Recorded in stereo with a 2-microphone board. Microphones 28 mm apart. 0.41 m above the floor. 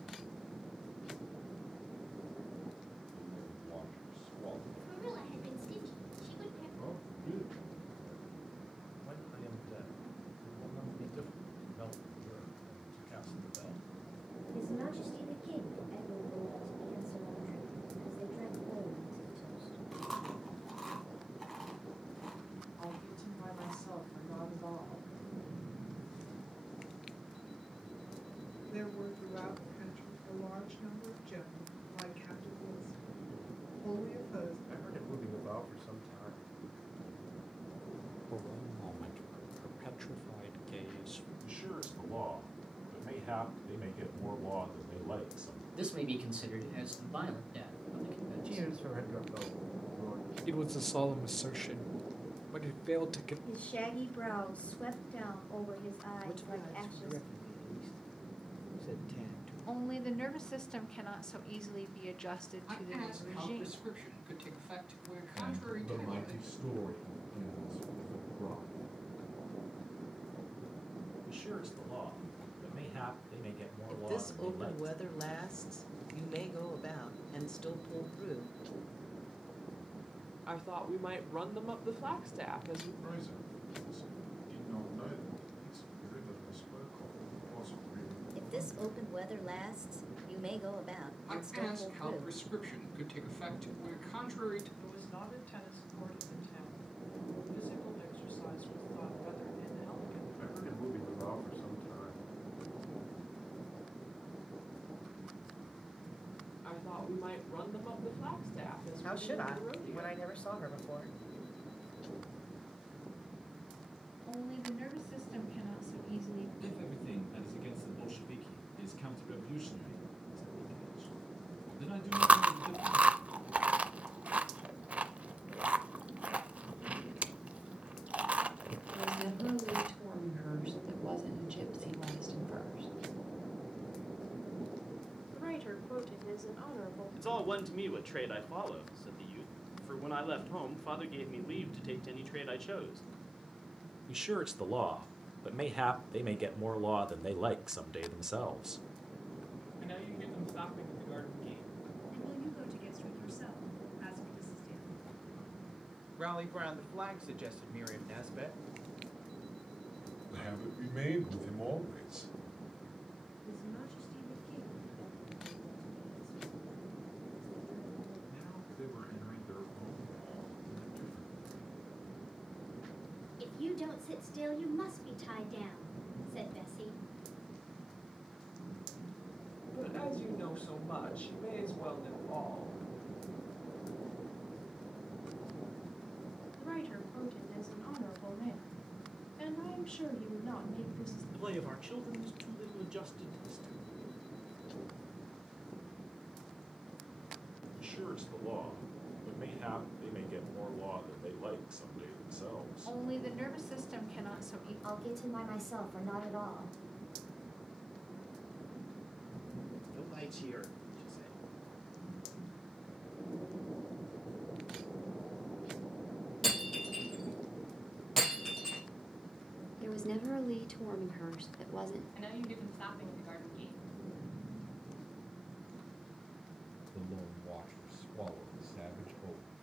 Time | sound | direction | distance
3.1 | a man speaking | 5° left (ahead or behind) | 4 m
4.7 | a woman speaking | 5° right (ahead or behind) | 5.5 m
6.8 | a man speaking | centre (ahead or behind) | 5 m
9.0 | a man speaking | 30° left (ahead or behind) | 2.5 m
14.5 | a woman speaking | 20° right (ahead or behind) | 2.5 m
19.9 | chewing | 5° left (ahead or behind) | 2.5 m
22.8 | a woman speaking | 15° left (ahead or behind) | 5 m
28.7 | a woman speaking | centre (ahead or behind) | 6 m
34.7 | a man speaking | 15° right (ahead or behind) | 1.3 m
38.3 | a man speaking | 15° left (ahead or behind) | 0.8 m
41.4 | a man speaking | 35° right (ahead or behind) | 2 m
45.7 | a man speaking | 45° right (ahead or behind) | 2.0 m
48.4 | a man speaking | 45° right (ahead or behind) | 1.4 m
50.5 | a man speaking | 10° left (ahead or behind) | 0.8 m
53.5 | a woman speaking | 60° left (ahead or behind) | 2 m
56.2 | a man speaking | 30° left (ahead or behind) | 0.9 m
59.7 | a woman speaking | 25° left (ahead or behind) | 0.9 m
62.7 | a man speaking | 40° right (ahead or behind) | 3.5 m
65.3 | a man speaking | 25° right (ahead or behind) | 5.5 m
71.2 | a man speaking | 20° right (ahead or behind) | 5 m
73.9 | a woman speaking | 25° left (ahead or behind) | 1.1 m
80.5 | a woman speaking | 30° right (ahead or behind) | 1.0 m
83.0 | a man speaking | 5° left (ahead or behind) | 6 m
88.3 | a woman speaking | 30° right (ahead or behind) | 1.0 m
91.3 | a man speaking | 10° left (ahead or behind) | 3 m
94.8 | a woman speaking | 70° left (ahead or behind) | 2.5 m
100.4 | a man speaking | 70° left (ahead or behind) | 2.5 m
106.6 | a woman speaking | 35° left (ahead or behind) | 1.6 m
109.0 | a man speaking | 50° left (ahead or behind) | 1.6 m
114.2 | a woman speaking | 25° right (ahead or behind) | 5.5 m
116.6 | a man speaking | 5° left (ahead or behind) | 4.5 m
122.1 | chewing | 60° right (ahead or behind) | 0.5 m
128.9 | a woman speaking | 40° right (ahead or behind) | 2.5 m
135.3 | a woman speaking | 15° left (ahead or behind) | 1.4 m
137.2 | a man speaking | 15° left (ahead or behind) | 1.2 m
144.1 | a man speaking | 20° right (ahead or behind) | 0.7 m
149.8 | a woman speaking | 20° left (ahead or behind) | 5 m
152.1 | a woman speaking | 20° right (ahead or behind) | 6 m
156.2 | a woman speaking | 40° right (ahead or behind) | 1.2 m
160.3 | a man speaking | 20° right (ahead or behind) | 2 m
163.4 | a woman speaking | 15° left (ahead or behind) | 4 m
168.3 | a man speaking | 40° left (ahead or behind) | 3 m
173.4 | a woman speaking | 5° left (ahead or behind) | 4 m
179.7 | a woman speaking | 50° left (ahead or behind) | 2 m
186.6 | a woman speaking | 25° left (ahead or behind) | 3 m
191.3 | a man speaking | 30° right (ahead or behind) | 1.5 m
197.8 | a man speaking | 40° right (ahead or behind) | 1.8 m
202.8 | a woman speaking | 15° right (ahead or behind) | 1.6 m
204.8 | a woman speaking | centre (ahead or behind) | 2.5 m
209.9 | a man speaking | 5° left (ahead or behind) | 5 m
216.4 | breaking glass | centre (ahead or behind) | 4.5 m
219.8 | a woman speaking | 25° left (ahead or behind) | 1.0 m
222.1 | a woman speaking | 40° left (ahead or behind) | 3.5 m
226.9 | a man speaking | 25° right (ahead or behind) | 6 m